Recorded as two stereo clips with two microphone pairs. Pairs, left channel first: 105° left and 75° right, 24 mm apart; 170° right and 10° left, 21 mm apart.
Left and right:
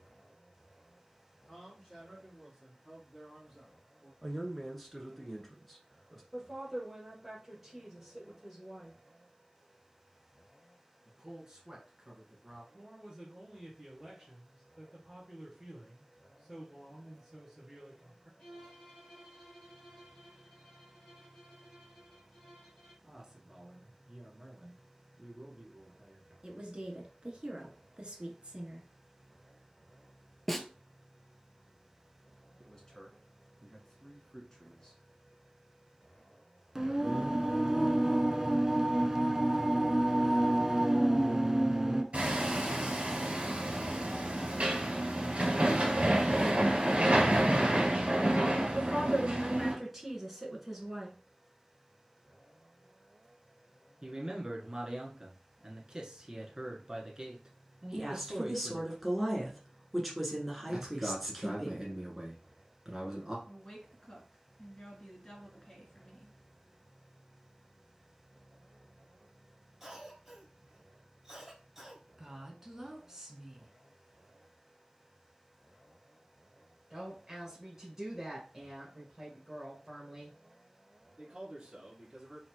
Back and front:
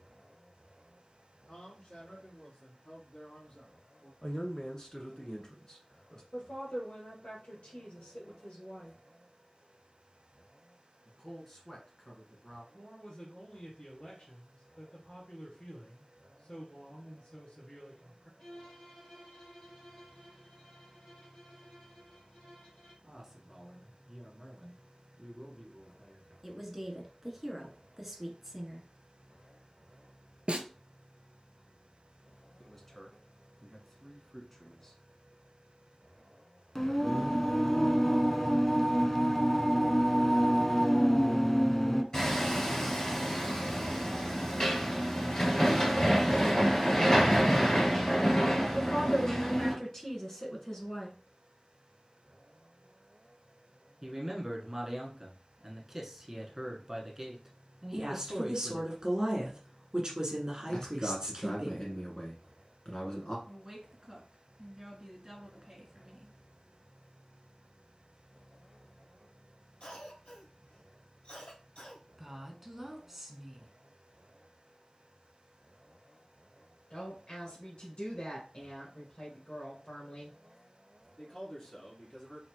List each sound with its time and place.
1.5 s a man speaking: 170° left, 3 m; by 4.1 s straight behind, 1.6 m
4.2 s a man speaking: straight behind, 1.3 m
6.3 s a woman speaking: 160° right, 2.5 m
11.1 s a man speaking: 130° right, 1.5 m
12.7 s a man speaking: 145° right, 2 m
18.4 s a violin: 155° left, 2.5 m
23.0 s a man speaking: 30° right, 1.3 m
26.4 s a woman speaking: 70° right, 1.4 m
30.5 s a snare drum: 25° left, 0.6 m
32.6 s a man speaking: 130° left, 1.1 m
36.8 s singing: 120° right, 0.6 m
42.1 s hammering: 110° right, 1.7 m
48.8 s a woman speaking: 160° right, 1.4 m
54.0 s a man speaking: 45° right, 1.2 m
57.9 s a woman speaking: 20° left, 1.3 m
60.7 s a man speaking: 145° right, 1.3 m
63.5 s a woman speaking: 70° left, 1.7 m
69.8 s a cough: 160° right, 3 m
72.2 s a woman speaking: 40° right, 1.0 m
76.9 s a woman speaking: 150° right, 2.5 m
81.2 s a man speaking: 140° right, 2 m